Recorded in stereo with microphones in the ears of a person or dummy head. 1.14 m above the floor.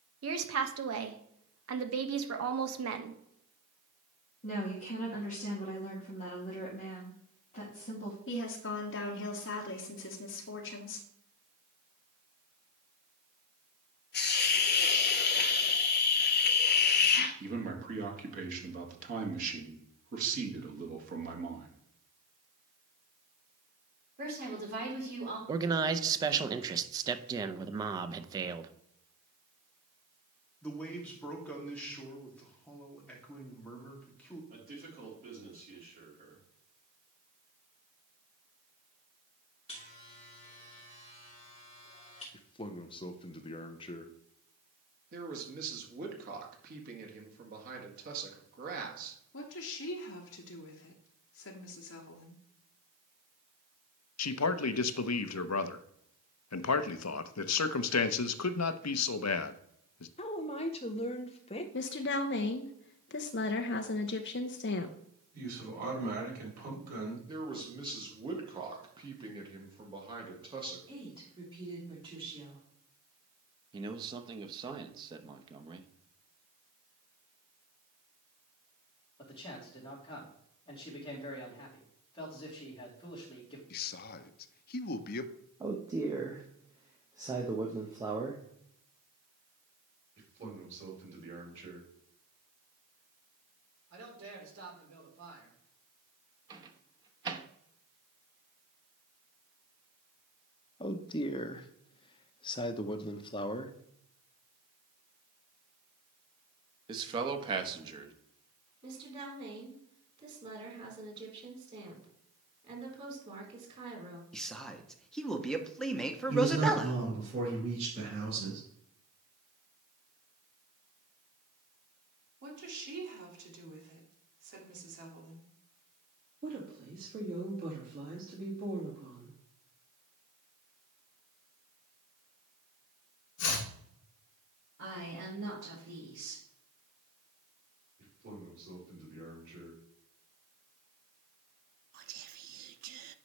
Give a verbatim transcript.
Years passed away, and the babies were almost men. No, you cannot understand what I learned from that illiterate man. That simple... He has gone downhill sadly since his misfortunes. Even my preoccupation about the time machine receded a little from my mind. First, I will divide with you all... Organized special interests stepped in where the mob had failed. The waves broke on this shore with the hollow, echoing murmur. A difficult business, he assured her. He flung himself into the armchair. There was Missus Woodcock peeping at him from behind a tussock of grass. What does she have to do with it? Said Missus Evelyn. She partly disbelieved her brother, and partly thought that circumstances could not be so bad. How am I to learn faith? Mister Dalmain, this letter has an Egyptian stamp. Use of automatic and pump gun. There was Missus Woodcock peeping at him from behind a tussock. Eight, repeated Mercutio. He knows something of science, said Montgomery. But the chance did not come, and she became very unhappy. Felt as if she had foolishly given... Besides, he will be a... Oh dear, sighed the woodland flower. He flung himself into the armchair. I don't dare to stop and build a fire. Oh dear, sighed the woodland flower. His fellow passenger. Mister Dalmain, this letter has an Egyptian stamp, and the postmark is Cairo. Besides, he will be a playmate for he Rosabella. It was not long before he reached the houses. What does she have to do with it? Said Missus Evelyn. What a place for young butterflies to be born upon. I am not of these. He flung himself into the armchair. Whatever you do,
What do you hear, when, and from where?
0.2 s a woman speaking: 75° right (ahead or behind), 1.1 m
4.4 s a woman speaking: 35° left (ahead or behind), 2.5 m
8.3 s a woman speaking: 60° left (ahead or behind), 1.3 m
14.1 s a hiss: 50° left (ahead or behind), 0.7 m
17.4 s a man speaking: 40° right (ahead or behind), 1.7 m
24.2 s a woman speaking: 50° right (ahead or behind), 3.5 m
25.5 s a man speaking: 20° right (ahead or behind), 0.6 m
30.6 s a man speaking: 5° left (ahead or behind), 2.5 m
34.5 s a man speaking: 45° right (ahead or behind), 3.5 m
39.7 s a buzzer: 35° left (ahead or behind), 2.5 m
42.3 s a man speaking: 25° left (ahead or behind), 0.7 m
45.1 s a man speaking: 45° right (ahead or behind), 2.0 m
49.3 s a woman speaking: 65° left (ahead or behind), 1.1 m
54.2 s a man speaking: 85° left, 0.7 m
60.2 s a woman speaking: 30° left (ahead or behind), 0.8 m
61.7 s a woman speaking: 55° left (ahead or behind), 0.7 m
65.3 s a man speaking: 50° right (ahead or behind), 4.5 m
67.3 s a man speaking: 25° right (ahead or behind), 1.9 m
70.9 s a woman speaking: 25° right (ahead or behind), 2.5 m
73.7 s a man speaking: 20° right (ahead or behind), 0.8 m
79.2 s a man speaking: 25° left (ahead or behind), 3 m
83.7 s a man speaking: 50° left (ahead or behind), 0.7 m
85.6 s a man speaking: 15° right (ahead or behind), 0.9 m
90.2 s a man speaking: 35° right (ahead or behind), 3.5 m
93.9 s a man speaking: 80° right, 3.5 m
96.5 s a microwave: 20° right (ahead or behind), 1.0 m
100.8 s a man speaking: 25° left (ahead or behind), 0.8 m
106.9 s a man speaking: 25° right (ahead or behind), 1.0 m
108.8 s a woman speaking: 35° right (ahead or behind), 4 m
114.3 s a man speaking: 5° left (ahead or behind), 0.8 m
116.3 s a man speaking: 35° right (ahead or behind), 5 m
122.4 s a woman speaking: 60° right (ahead or behind), 2 m
126.4 s a woman speaking: 45° right (ahead or behind), 2 m
133.4 s chopping: 60° left (ahead or behind), 1.6 m
134.8 s a woman speaking: 85° right, 4 m
138.0 s a man speaking: 50° right (ahead or behind), 5 m
141.9 s whispering: 45° right (ahead or behind), 0.8 m